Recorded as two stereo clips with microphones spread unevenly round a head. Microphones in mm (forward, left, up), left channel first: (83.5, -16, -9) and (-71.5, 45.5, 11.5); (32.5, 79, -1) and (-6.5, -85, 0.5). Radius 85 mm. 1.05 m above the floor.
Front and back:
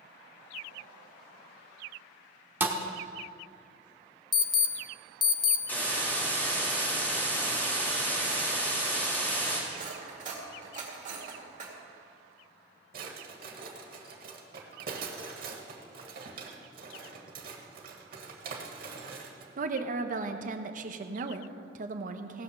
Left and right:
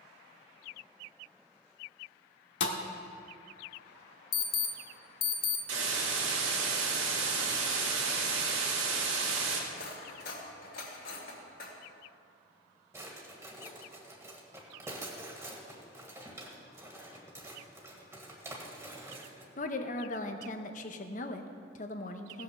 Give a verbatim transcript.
Nor did Arabella intend that she should know it till the morning came.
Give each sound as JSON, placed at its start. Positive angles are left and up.
{"t": 2.6, "sound": "a thud", "azimuth_deg": 85, "distance_m": 1.1}
{"t": 4.3, "sound": "an alarm", "azimuth_deg": 45, "distance_m": 1.1}
{"t": 5.7, "sound": "a hiss", "azimuth_deg": -100, "distance_m": 2.0}
{"t": 9.7, "sound": "cutlery clinking", "azimuth_deg": 115, "distance_m": 2.0}
{"t": 12.9, "sound": "a drawer", "azimuth_deg": -175, "distance_m": 1.4}
{"t": 19.6, "sound": "a woman speaking", "azimuth_deg": 120, "distance_m": 0.9}